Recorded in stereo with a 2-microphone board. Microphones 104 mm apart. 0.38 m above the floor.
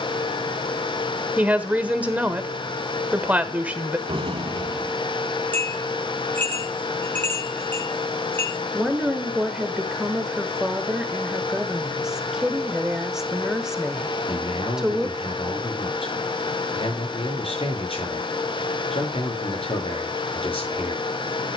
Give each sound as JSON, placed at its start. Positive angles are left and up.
{"t": 1.4, "sound": "a woman speaking", "side_deg": -15, "distance_m": 1.2}
{"t": 4.1, "sound": "an explosion", "side_deg": -60, "distance_m": 3.5}
{"t": 5.5, "sound": "a bell", "side_deg": 20, "distance_m": 3.0}
{"t": 8.7, "sound": "a woman speaking", "side_deg": -5, "distance_m": 1.0}
{"t": 14.3, "sound": "a man speaking", "side_deg": 60, "distance_m": 6.0}